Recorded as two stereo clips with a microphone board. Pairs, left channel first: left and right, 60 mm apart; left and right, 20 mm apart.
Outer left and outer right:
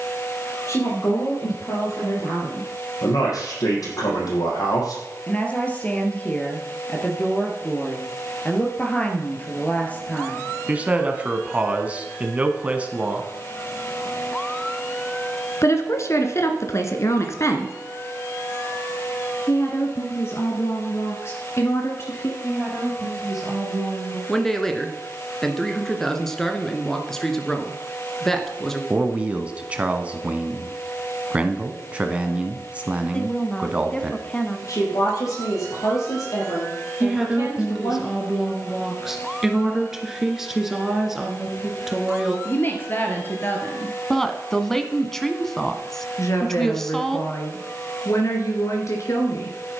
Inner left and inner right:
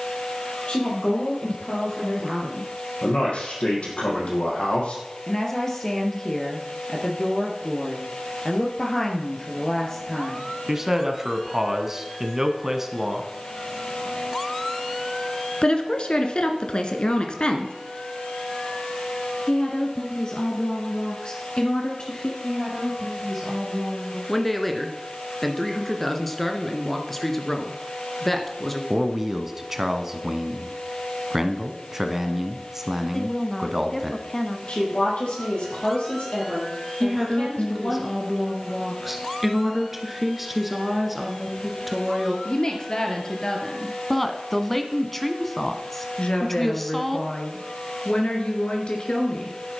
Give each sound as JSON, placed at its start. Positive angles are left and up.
{"t": 0.7, "sound": "a woman speaking", "side_deg": 55, "distance_m": 5.0}
{"t": 3.0, "sound": "a man speaking", "side_deg": 80, "distance_m": 5.5}
{"t": 5.3, "sound": "a woman speaking", "side_deg": 25, "distance_m": 3.0}
{"t": 10.7, "sound": "a man speaking", "side_deg": -20, "distance_m": 1.5}
{"t": 15.6, "sound": "a woman speaking", "side_deg": 55, "distance_m": 1.7}
{"t": 19.5, "sound": "a woman speaking", "side_deg": 45, "distance_m": 1.5}
{"t": 22.4, "sound": "a woman speaking", "side_deg": -5, "distance_m": 6.5}
{"t": 24.3, "sound": "a man speaking", "side_deg": 5, "distance_m": 1.8}
{"t": 28.9, "sound": "a man speaking", "side_deg": -20, "distance_m": 1.4}
{"t": 33.1, "sound": "a woman speaking", "side_deg": 20, "distance_m": 1.1}
{"t": 34.7, "sound": "a woman speaking", "side_deg": 65, "distance_m": 6.0}
{"t": 37.0, "sound": "a woman speaking", "side_deg": -5, "distance_m": 2.0}
{"t": 42.5, "sound": "a woman speaking", "side_deg": 35, "distance_m": 2.5}
{"t": 44.1, "sound": "a woman speaking", "side_deg": 5, "distance_m": 1.2}
{"t": 46.2, "sound": "a woman speaking", "side_deg": 60, "distance_m": 3.0}